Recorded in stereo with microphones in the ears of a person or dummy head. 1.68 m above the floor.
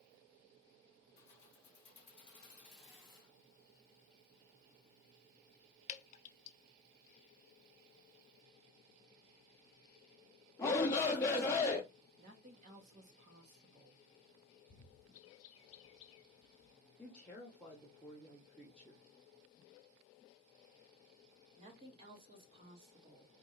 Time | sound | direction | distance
1.2 | keys jangling | 20° left (ahead or behind) | 1.2 m
5.9 | dripping | 50° left (ahead or behind) | 0.9 m
10.6 | a shout | 20° left (ahead or behind) | 0.9 m
12.2 | a woman speaking | 35° right (ahead or behind) | 1.6 m
14.7 | a bird | 80° left | 0.7 m
17.0 | a woman speaking | 10° left (ahead or behind) | 1.3 m
21.6 | a woman speaking | 25° right (ahead or behind) | 3 m